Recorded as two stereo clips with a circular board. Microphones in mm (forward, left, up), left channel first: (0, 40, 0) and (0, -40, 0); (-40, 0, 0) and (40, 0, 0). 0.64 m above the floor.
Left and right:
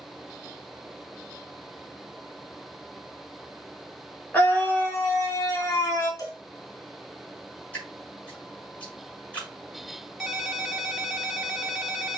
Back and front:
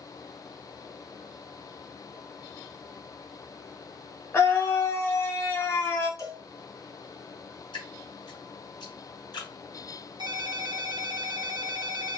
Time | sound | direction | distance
4.3 | a scream | 145° left | 1.1 m
6.2 | a cowbell | 140° left | 2 m
7.7 | dripping | 165° left | 1.7 m
10.2 | a ringtone | 5° right | 1.1 m